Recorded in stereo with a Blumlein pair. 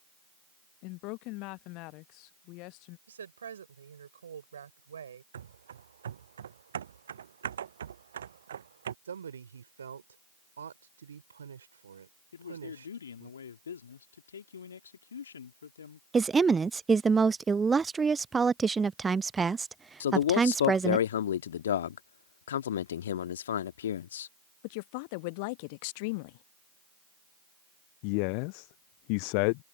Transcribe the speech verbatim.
In broken mathematics, we estimate, she said presently in her cold, rapid way. Somebody, he felt, ought to be punished for it. It was punished. Their duty in the way of business to take you in execution for them. His Eminence is the most illustrious politician of times past, so of the times spoke present. Very humbly to the dog, complimenting him on his fine appearance. But your father would like it extremely. Yes, he said,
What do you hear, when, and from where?
0.8 s a woman speaking: 40° left
3.1 s a woman speaking: 70° right
5.3 s running footsteps: 65° right
9.1 s a man speaking: 70° right
12.3 s a man speaking: 70° left
16.1 s a woman speaking: 15° right
20.0 s a man speaking: 65° left
24.6 s a woman speaking: 45° left
28.0 s a man speaking: 45° left